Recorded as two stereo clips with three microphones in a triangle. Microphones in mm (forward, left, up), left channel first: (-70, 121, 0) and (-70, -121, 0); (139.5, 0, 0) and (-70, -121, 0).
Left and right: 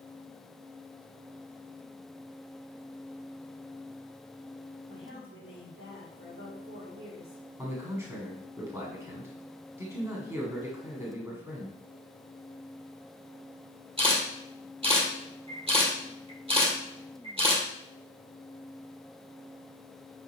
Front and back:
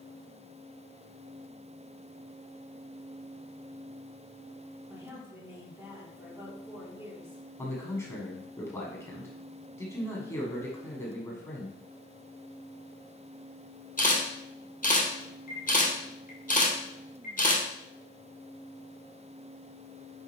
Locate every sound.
4.9 s a woman speaking: 70° right, 4 m
7.6 s a man speaking: 30° right, 1.5 m
14.0 s a camera shutter: 25° right, 2 m